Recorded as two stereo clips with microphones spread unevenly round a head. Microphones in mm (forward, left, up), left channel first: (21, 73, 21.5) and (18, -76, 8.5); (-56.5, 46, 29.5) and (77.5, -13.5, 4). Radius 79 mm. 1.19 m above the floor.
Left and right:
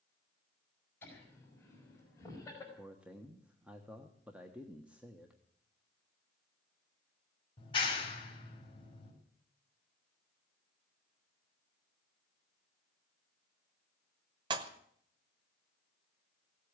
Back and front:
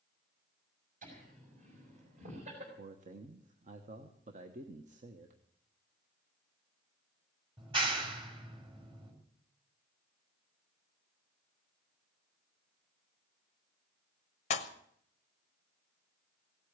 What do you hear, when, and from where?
1.0 s laughter: 10° left, 5.5 m; by 2.6 s 15° left, 4.5 m
2.8 s a man speaking: 15° right, 1.2 m
7.6 s a clap: 30° left, 4 m
14.5 s a pop: 155° right, 1.0 m